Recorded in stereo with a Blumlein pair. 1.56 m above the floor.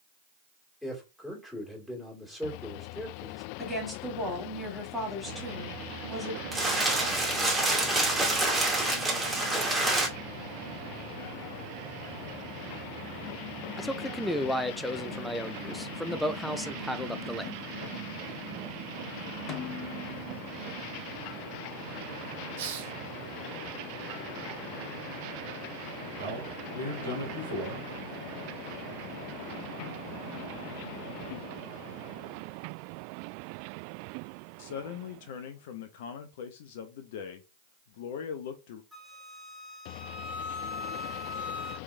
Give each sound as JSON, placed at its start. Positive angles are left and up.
{"t": 0.8, "sound": "a man speaking", "azimuth_deg": 5, "distance_m": 2.0}
{"t": 3.6, "sound": "a woman speaking", "azimuth_deg": 0, "distance_m": 2.5}
{"t": 6.5, "sound": "crumpling", "azimuth_deg": -5, "distance_m": 1.9}
{"t": 13.8, "sound": "a man speaking", "azimuth_deg": 5, "distance_m": 0.5}
{"t": 19.5, "sound": "a snare drum", "azimuth_deg": 25, "distance_m": 0.7}
{"t": 22.6, "sound": "a hiss", "azimuth_deg": -55, "distance_m": 0.9}
{"t": 26.1, "sound": "a man speaking", "azimuth_deg": -70, "distance_m": 1.9}
{"t": 34.6, "sound": "a man speaking", "azimuth_deg": 50, "distance_m": 0.6}
{"t": 38.9, "sound": "a flute", "azimuth_deg": -10, "distance_m": 1.1}